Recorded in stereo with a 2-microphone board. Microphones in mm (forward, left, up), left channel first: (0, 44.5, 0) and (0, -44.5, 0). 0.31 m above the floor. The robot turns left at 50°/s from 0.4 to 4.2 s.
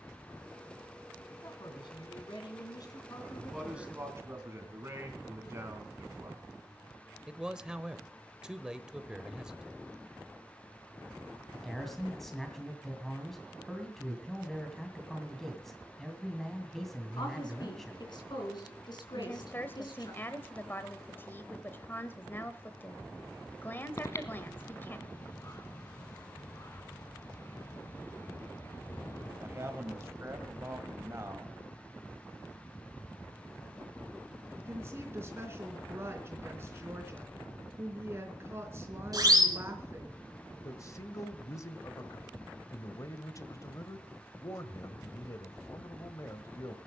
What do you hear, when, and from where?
1.4 s a man speaking: 125° left, 3.5 m; by 4.1 s 10° right, 3.5 m
3.4 s a man speaking: 5° left, 3.5 m; by 6.4 s 35° right, 3.5 m
7.3 s a man speaking: 10° right (ahead or behind), 0.9 m
11.5 s a man speaking: 5° left (ahead or behind), 2.5 m
17.2 s a woman speaking: 60° left (ahead or behind), 3.5 m
19.1 s a woman speaking: 25° left (ahead or behind), 1.1 m
24.0 s breathing: 35° left (ahead or behind), 1.0 m
29.4 s a man speaking: 30° right (ahead or behind), 1.7 m
34.6 s a woman speaking: 30° right (ahead or behind), 3 m
39.1 s a siren: 50° right (ahead or behind), 3.5 m
40.6 s a man speaking: 40° left (ahead or behind), 1.1 m